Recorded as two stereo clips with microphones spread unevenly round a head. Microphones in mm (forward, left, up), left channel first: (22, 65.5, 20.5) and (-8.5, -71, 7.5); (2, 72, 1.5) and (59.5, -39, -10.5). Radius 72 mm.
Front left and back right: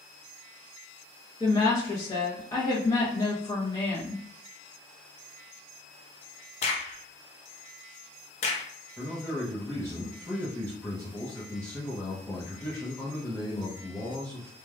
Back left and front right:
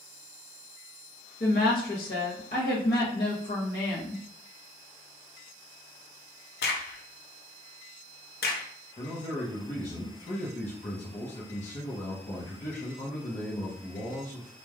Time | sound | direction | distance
1.4 | a woman speaking | 145° left | 1.2 m
6.6 | a crack | 125° left | 0.6 m
9.0 | a man speaking | 155° left | 0.7 m